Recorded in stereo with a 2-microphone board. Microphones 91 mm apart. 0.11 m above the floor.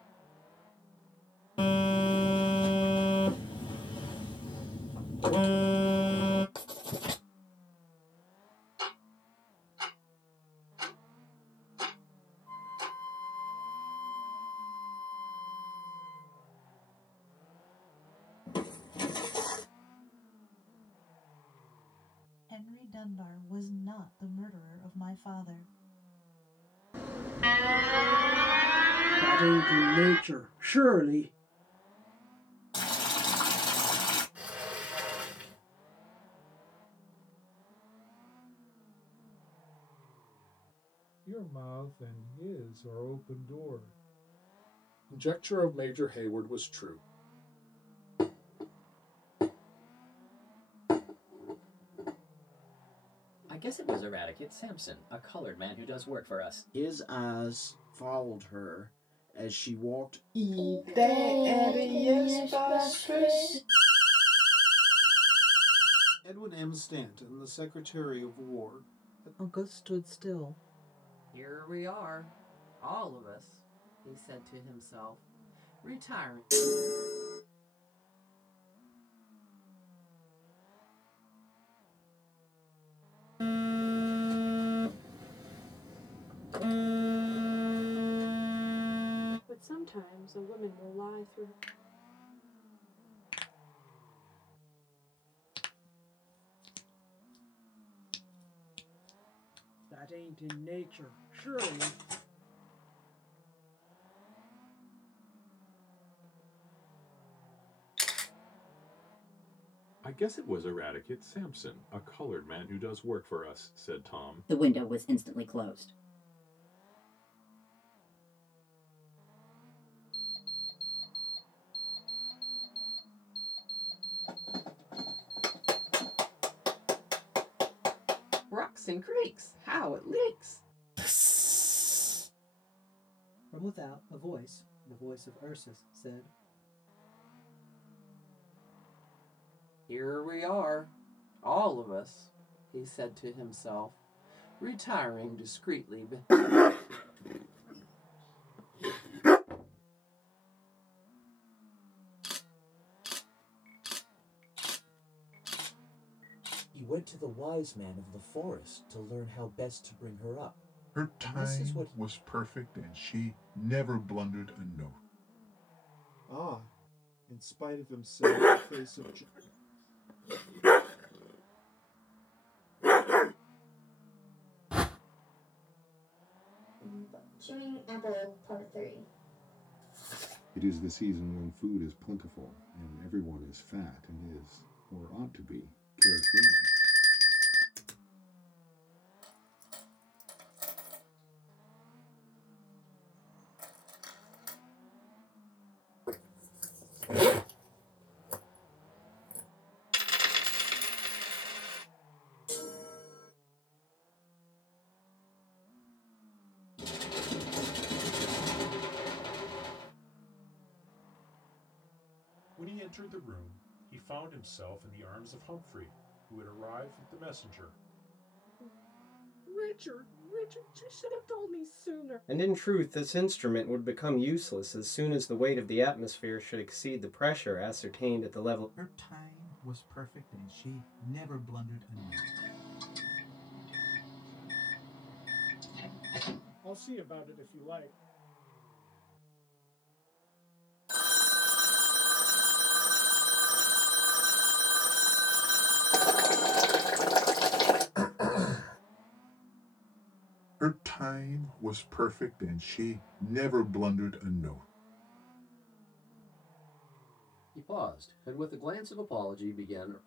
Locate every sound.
1.6 s a phone buzzing: 65° left (ahead or behind), 1.6 m
6.5 s writing: 65° left (ahead or behind), 1.7 m
8.8 s ticking: 50° right (ahead or behind), 1.7 m
12.5 s a flute: 25° left (ahead or behind), 1.3 m
18.5 s crushing: 60° left (ahead or behind), 0.6 m
22.5 s a woman speaking: 60° left (ahead or behind), 3 m
26.9 s an alarm: 25° right (ahead or behind), 0.9 m
29.2 s a woman speaking: 30° right (ahead or behind), 1.9 m
32.7 s boiling: 70° left (ahead or behind), 2.5 m
34.4 s a sliding door: 15° right (ahead or behind), 1.4 m
41.2 s a man speaking: 55° left (ahead or behind), 3 m
45.1 s a man speaking: 65° left (ahead or behind), 2.5 m
48.2 s dishes clattering: 50° left (ahead or behind), 1.5 m
53.5 s a man speaking: 55° left (ahead or behind), 2.5 m
56.7 s a man speaking: 30° left (ahead or behind), 1.6 m
60.4 s singing: 50° right (ahead or behind), 1.8 m
63.7 s an alarm: 45° right (ahead or behind), 1.8 m
66.2 s a man speaking: 60° left (ahead or behind), 2.5 m
69.4 s a woman speaking: 5° left (ahead or behind), 1.2 m
71.3 s a woman speaking: 35° right (ahead or behind), 2.0 m
76.5 s a chime: 35° right (ahead or behind), 0.6 m
83.4 s a phone buzzing: 45° right (ahead or behind), 1.1 m
89.5 s a woman speaking: 60° left (ahead or behind), 2 m
91.6 s a finger snap: 15° left (ahead or behind), 0.9 m
93.3 s a pop: 65° left (ahead or behind), 0.6 m
99.9 s a woman speaking: 15° right (ahead or behind), 1.2 m
101.4 s tearing paper: 55° left (ahead or behind), 1.9 m
108.0 s a camera shutter: 5° left (ahead or behind), 0.7 m
110.0 s a man speaking: 30° left (ahead or behind), 1.9 m
114.5 s a woman speaking: 55° left (ahead or behind), 2.5 m
120.1 s an alarm clock: 75° left (ahead or behind), 2.5 m
125.4 s a clap: 55° left (ahead or behind), 2 m
128.5 s a woman speaking: 30° right (ahead or behind), 1.7 m
131.0 s a hiss: 55° right (ahead or behind), 0.6 m
133.5 s a man speaking: 55° left (ahead or behind), 2 m
139.9 s a woman speaking: 50° left (ahead or behind), 2.5 m
146.3 s a dog barking: 15° left (ahead or behind), 0.5 m
149.5 s knocking: 20° left (ahead or behind), 1.3 m
152.2 s a camera shutter: 5° right (ahead or behind), 0.8 m
154.6 s a camera shutter: 80° left, 2.5 m
156.7 s a man speaking: 55° left (ahead or behind), 2.5 m
160.9 s a man speaking: 10° right (ahead or behind), 1.5 m
166.3 s a man speaking: 50° left (ahead or behind), 2 m
168.2 s a dog barking: 20° left (ahead or behind), 0.6 m
174.7 s a whoosh: 10° right (ahead or behind), 0.5 m
176.8 s chewing: 35° left (ahead or behind), 2 m
180.6 s a man speaking: 40° right (ahead or behind), 2 m
186.0 s a bell: 40° right (ahead or behind), 0.7 m
187.8 s a finger snap: 25° left (ahead or behind), 1.0 m
189.2 s a dropped coin: 55° right (ahead or behind), 1.3 m
196.1 s a zipper: 60° right (ahead or behind), 1.3 m
199.9 s a dropped coin: 70° right (ahead or behind), 1.4 m
202.5 s a chime: 70° left (ahead or behind), 1.6 m
206.8 s dishes clattering: 60° left (ahead or behind), 2.5 m
212.6 s a man speaking: 35° right (ahead or behind), 1.9 m
218.6 s a woman speaking: 10° left (ahead or behind), 1.7 m
222.3 s a man speaking: 35° left (ahead or behind), 1.5 m
228.8 s a man speaking: 60° left (ahead or behind), 3 m
232.0 s a microwave: 60° left (ahead or behind), 2.5 m
236.6 s a man speaking: 60° left (ahead or behind), 3 m
240.9 s a phone ringing: 60° right (ahead or behind), 1.4 m
245.9 s boiling: 65° left (ahead or behind), 2.5 m
247.9 s throat clearing: 55° left (ahead or behind), 3 m
250.6 s a man speaking: 35° right (ahead or behind), 1.6 m
257.6 s a man speaking: 60° left (ahead or behind), 2.5 m